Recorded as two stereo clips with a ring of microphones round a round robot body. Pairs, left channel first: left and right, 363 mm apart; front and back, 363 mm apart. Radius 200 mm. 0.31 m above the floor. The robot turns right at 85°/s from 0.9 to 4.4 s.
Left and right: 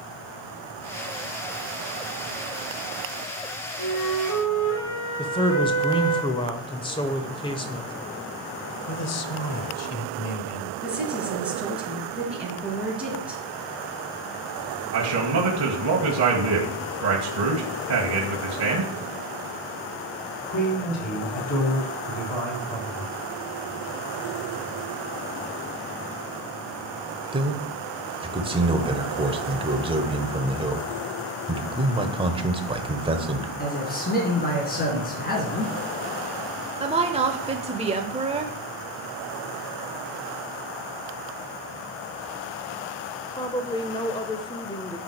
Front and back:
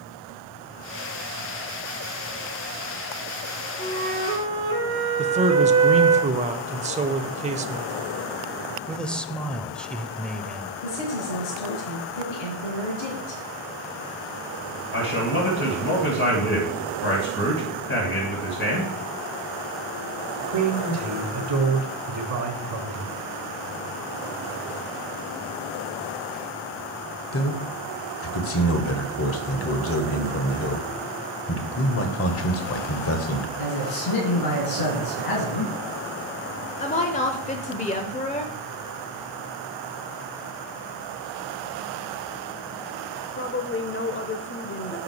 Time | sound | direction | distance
3.8 | a flute | 55° left | 5 m
5.2 | a man speaking | 140° left | 1.0 m
8.9 | a man speaking | 85° left | 1.1 m
10.8 | a woman speaking | 5° right | 5.5 m
14.9 | a man speaking | 55° right | 2.0 m
20.5 | a man speaking | 135° left | 4 m
27.3 | a man speaking | 20° right | 1.5 m
33.6 | a man speaking | 25° left | 3.5 m
36.8 | a woman speaking | 40° right | 0.9 m
43.4 | a woman speaking | 20° left | 1.0 m